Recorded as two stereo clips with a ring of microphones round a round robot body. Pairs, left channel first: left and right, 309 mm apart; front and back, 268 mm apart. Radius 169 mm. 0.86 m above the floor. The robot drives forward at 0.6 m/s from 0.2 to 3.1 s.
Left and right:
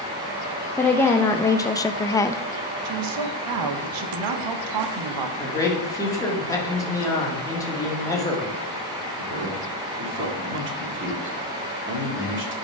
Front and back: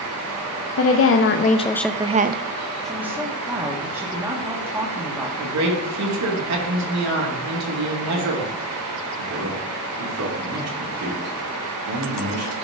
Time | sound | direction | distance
0.8 | a woman speaking | 5° left | 0.8 m
2.9 | a woman speaking | 90° right | 1.1 m
5.4 | a man speaking | 170° left | 2.5 m
9.2 | a man speaking | 145° right | 2.0 m